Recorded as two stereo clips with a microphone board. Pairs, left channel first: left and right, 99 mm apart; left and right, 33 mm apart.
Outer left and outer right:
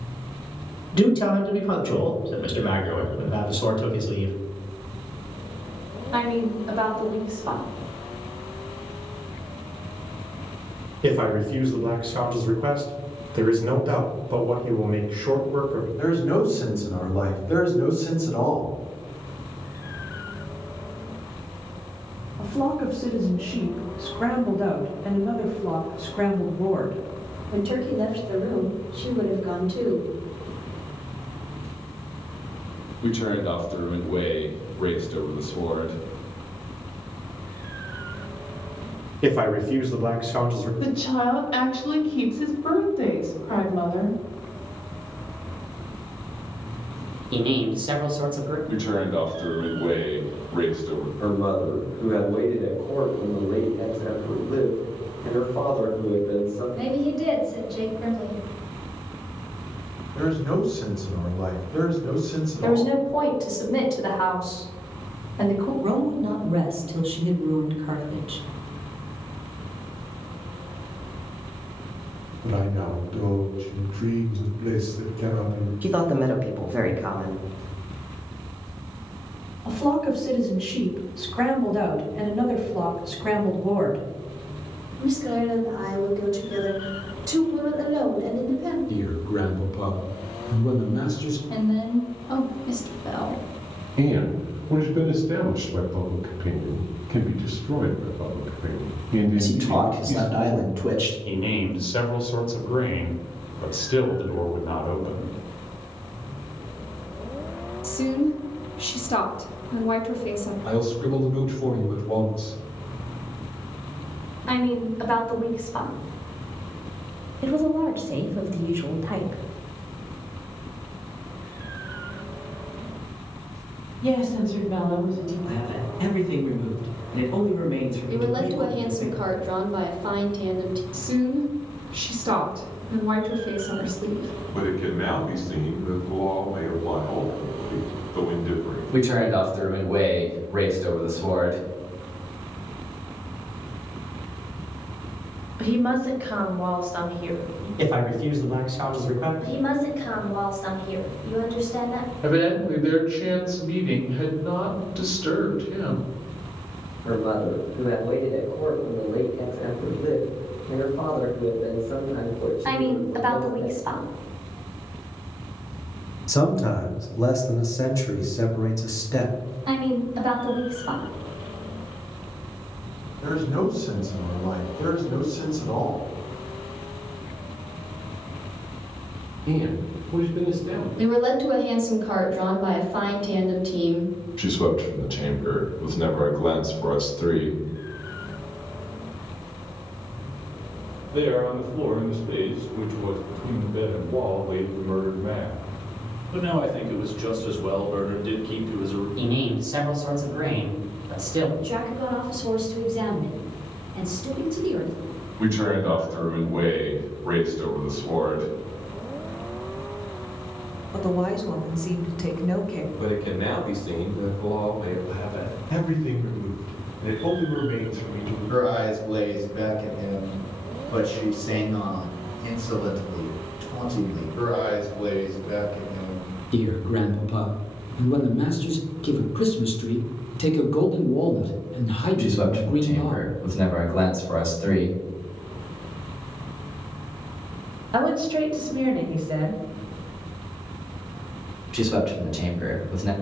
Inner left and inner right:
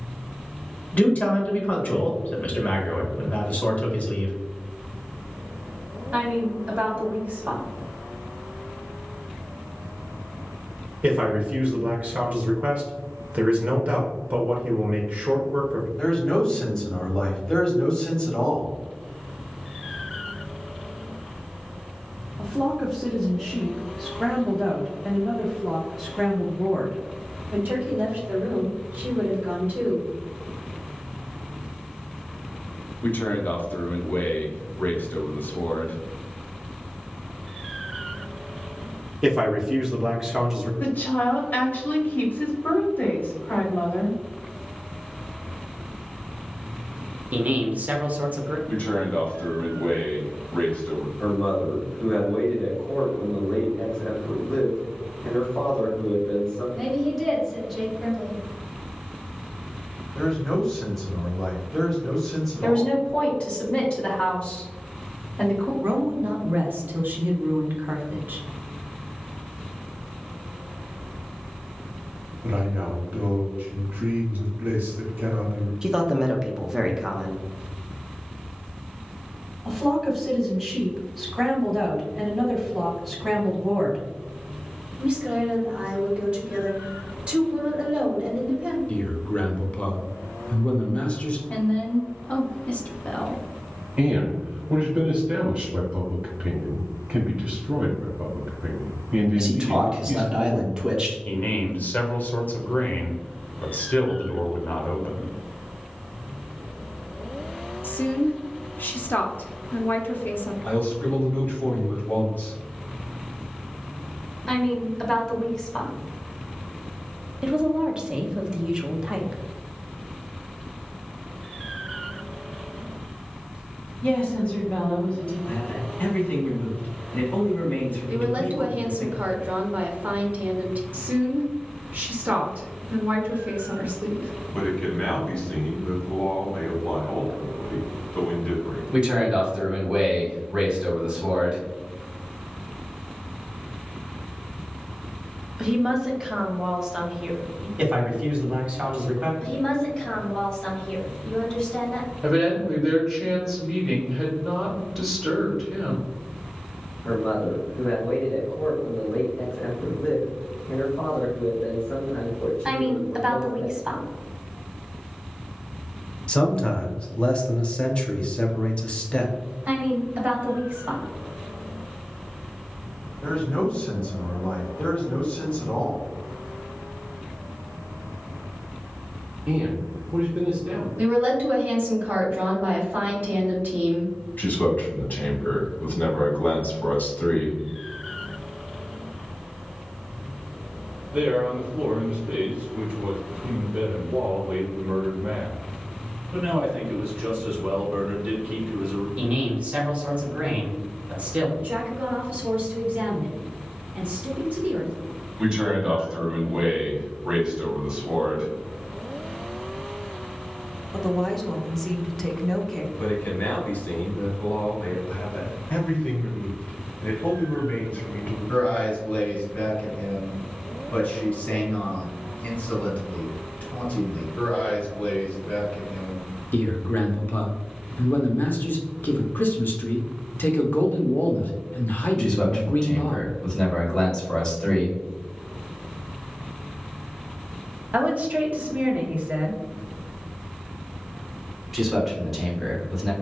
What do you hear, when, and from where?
0.9 s a man speaking: 55° left (ahead or behind), 1.0 m
6.1 s a woman speaking: 55° right (ahead or behind), 1.1 m
11.0 s a man speaking: 55° right (ahead or behind), 0.7 m
16.0 s a man speaking: 25° left (ahead or behind), 1.1 m
22.4 s a woman speaking: 5° left (ahead or behind), 0.5 m
27.5 s a woman speaking: 70° right (ahead or behind), 1.4 m
33.0 s a man speaking: 75° left (ahead or behind), 0.6 m
39.2 s a man speaking: 10° right (ahead or behind), 0.7 m
40.8 s a woman speaking: 70° left (ahead or behind), 1.1 m
47.3 s a man speaking: 55° right (ahead or behind), 0.6 m
48.7 s a man speaking: 50° left (ahead or behind), 1.4 m
51.2 s a man speaking: 25° left (ahead or behind), 1.9 m
56.8 s a woman speaking: 5° left (ahead or behind), 1.3 m
60.1 s a man speaking: 5° left (ahead or behind), 1.1 m
62.6 s a woman speaking: 40° left (ahead or behind), 1.5 m
65.8 s a woman speaking: 75° right (ahead or behind), 0.7 m
72.4 s a man speaking: 80° right, 1.2 m
75.8 s a man speaking: 20° right (ahead or behind), 0.5 m
79.7 s a woman speaking: centre (ahead or behind), 1.2 m
85.0 s a woman speaking: 40° right (ahead or behind), 1.0 m
88.9 s a man speaking: 40° left (ahead or behind), 0.5 m
91.5 s a woman speaking: 45° left (ahead or behind), 0.7 m
94.0 s a man speaking: 45° right (ahead or behind), 0.9 m
99.3 s a man speaking: 25° right (ahead or behind), 0.7 m
101.2 s a man speaking: 65° left (ahead or behind), 0.7 m
107.8 s a woman speaking: 75° left (ahead or behind), 0.6 m
110.6 s a man speaking: 75° left (ahead or behind), 1.9 m
114.5 s a woman speaking: 15° left (ahead or behind), 0.9 m
117.4 s a woman speaking: 25° right (ahead or behind), 0.5 m
124.0 s a woman speaking: 40° left (ahead or behind), 1.3 m
125.5 s a man speaking: 65° left (ahead or behind), 1.6 m
128.1 s a woman speaking: 55° right (ahead or behind), 0.6 m
130.9 s a woman speaking: 60° right (ahead or behind), 1.0 m
134.5 s a man speaking: 35° left (ahead or behind), 1.6 m
138.9 s a man speaking: 30° right (ahead or behind), 1.1 m
145.6 s a woman speaking: 20° right (ahead or behind), 0.8 m
147.8 s a man speaking: 45° right (ahead or behind), 1.3 m
149.4 s a woman speaking: 25° left (ahead or behind), 1.2 m
152.2 s a woman speaking: 10° left (ahead or behind), 1.1 m
157.0 s a man speaking: 50° left (ahead or behind), 1.5 m
162.7 s a woman speaking: 30° right (ahead or behind), 1.4 m
166.3 s a man speaking: 35° left (ahead or behind), 0.7 m
169.7 s a woman speaking: 65° right (ahead or behind), 1.5 m
173.2 s a man speaking: 45° left (ahead or behind), 1.2 m
179.5 s a man speaking: 40° right (ahead or behind), 0.6 m
181.0 s a woman speaking: 80° right, 1.6 m
184.4 s a man speaking: 65° left (ahead or behind), 1.5 m
191.1 s a man speaking: 60° right (ahead or behind), 0.7 m
196.3 s a man speaking: 55° right (ahead or behind), 1.1 m
199.2 s a man speaking: 45° right (ahead or behind), 1.1 m
201.6 s a woman speaking: 55° right (ahead or behind), 1.3 m
205.4 s a man speaking: 25° right (ahead or behind), 1.3 m
210.9 s a woman speaking: 5° left (ahead or behind), 0.7 m
212.9 s a man speaking: 65° left (ahead or behind), 1.2 m
215.1 s a man speaking: 70° left (ahead or behind), 0.8 m
218.5 s a man speaking: 55° left (ahead or behind), 2.0 m
224.4 s a man speaking: 55° left (ahead or behind), 1.1 m
226.5 s a man speaking: 80° left, 0.6 m
232.2 s a man speaking: 25° left (ahead or behind), 1.7 m
237.9 s a woman speaking: 50° right (ahead or behind), 0.8 m
241.7 s a man speaking: 5° right (ahead or behind), 1.3 m